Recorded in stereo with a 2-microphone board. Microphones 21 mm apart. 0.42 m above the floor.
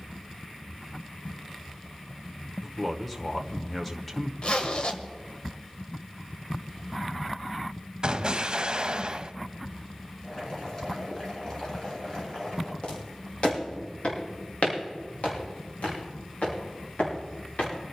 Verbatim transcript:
The blood is hot and he has a temper.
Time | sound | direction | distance
2.6 | a man speaking | 5° left (ahead or behind) | 1.1 m
4.4 | a zipper | 55° left (ahead or behind) | 1.2 m
8.0 | an explosion | 45° right (ahead or behind) | 0.8 m
10.2 | boiling | 30° left (ahead or behind) | 4.5 m
12.8 | footsteps | 45° left (ahead or behind) | 7.5 m